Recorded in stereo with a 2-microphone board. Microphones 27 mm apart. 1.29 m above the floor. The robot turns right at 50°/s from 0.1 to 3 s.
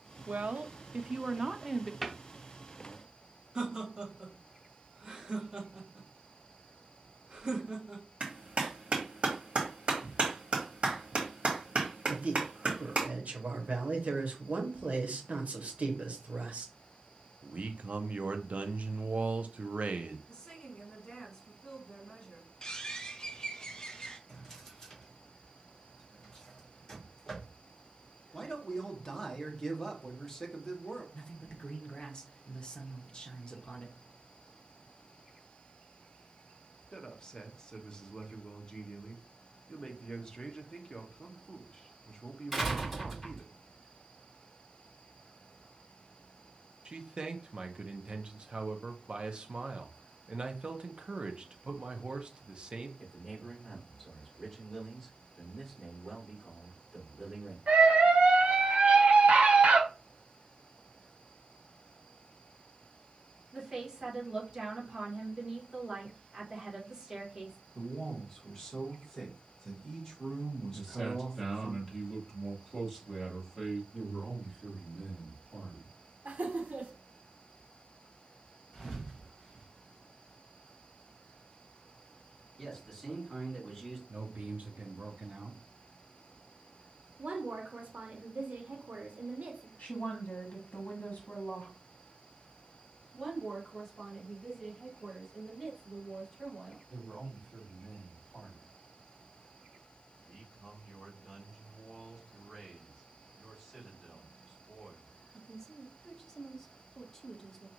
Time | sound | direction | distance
0.3 | a woman speaking | 70° right | 0.5 m
2.0 | a cupboard door | 10° left (ahead or behind) | 0.7 m
3.5 | laughter | 35° right (ahead or behind) | 1.6 m
8.2 | a clap | 50° right (ahead or behind) | 1.4 m
12.1 | a man speaking | 60° right (ahead or behind) | 0.9 m
17.4 | a man speaking | 65° right (ahead or behind) | 0.6 m
20.3 | a woman speaking | 30° left (ahead or behind) | 2.0 m
22.6 | a bird | 25° left (ahead or behind) | 0.6 m
24.3 | a drawer | 15° left (ahead or behind) | 1.6 m
28.3 | a man speaking | 15° left (ahead or behind) | 1.1 m
31.1 | a man speaking | 35° left (ahead or behind) | 1.0 m
36.9 | a man speaking | 30° left (ahead or behind) | 0.8 m
42.5 | a door slam | 10° right (ahead or behind) | 3 m
46.9 | a man speaking | 40° right (ahead or behind) | 0.7 m
53.0 | a man speaking | centre (ahead or behind) | 3 m
57.7 | a scream | 65° right (ahead or behind) | 1.3 m
63.5 | a woman speaking | 25° right (ahead or behind) | 1.6 m
67.8 | a man speaking | 10° left (ahead or behind) | 1.8 m
70.7 | a man speaking | centre (ahead or behind) | 2 m
73.9 | a man speaking | 15° left (ahead or behind) | 3 m
76.2 | laughter | 80° right | 1.0 m
78.7 | a thud | 15° left (ahead or behind) | 3 m
82.6 | a man speaking | 20° left (ahead or behind) | 3 m
84.1 | a man speaking | 85° right | 0.6 m
87.2 | a woman speaking | 80° right | 0.9 m
89.8 | a woman speaking | 70° left (ahead or behind) | 1.0 m
93.1 | a woman speaking | 5° left (ahead or behind) | 2.0 m
96.9 | a man speaking | 10° right (ahead or behind) | 3 m
100.2 | a man speaking | 10° right (ahead or behind) | 3 m
105.3 | a woman speaking | 15° left (ahead or behind) | 1.0 m